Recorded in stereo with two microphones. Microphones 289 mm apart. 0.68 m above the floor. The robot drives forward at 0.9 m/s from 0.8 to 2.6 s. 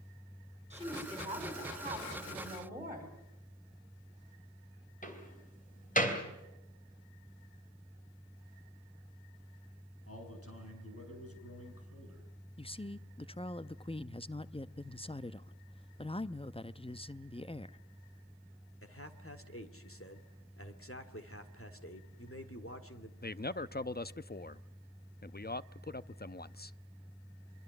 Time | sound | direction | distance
0.7 | a woman speaking | 5° right (ahead or behind) | 5 m
5.0 | a door slam | 25° left (ahead or behind) | 3 m
10.1 | a man speaking | 50° left (ahead or behind) | 5.5 m
12.6 | a woman speaking | 20° left (ahead or behind) | 0.5 m
18.8 | a man speaking | 45° left (ahead or behind) | 2.0 m
23.2 | a man speaking | 35° left (ahead or behind) | 0.5 m